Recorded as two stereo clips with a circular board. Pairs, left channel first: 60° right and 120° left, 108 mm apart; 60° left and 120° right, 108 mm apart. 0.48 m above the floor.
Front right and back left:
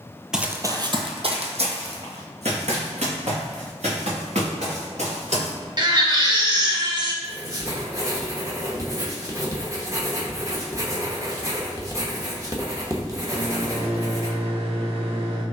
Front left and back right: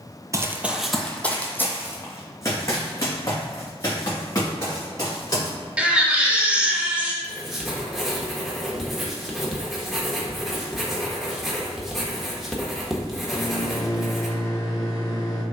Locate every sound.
0.3 s running footsteps: 155° right, 0.5 m; by 5.5 s 115° left, 4 m
5.8 s a baby crying: 160° left, 0.8 m
7.2 s writing: 155° left, 1.1 m
13.3 s a microwave: 110° left, 1.2 m